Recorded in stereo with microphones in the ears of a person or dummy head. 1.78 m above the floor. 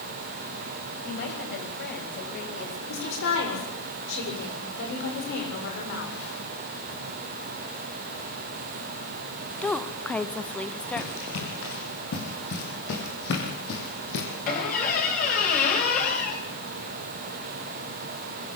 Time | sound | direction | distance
1.0 | a woman speaking | 55° left (ahead or behind) | 9.5 m
2.9 | a woman speaking | 70° left (ahead or behind) | 7.5 m
9.6 | a woman speaking | 10° left (ahead or behind) | 1.2 m
11.0 | running footsteps | 70° left (ahead or behind) | 6.5 m
14.4 | a squeak | 45° left (ahead or behind) | 9.5 m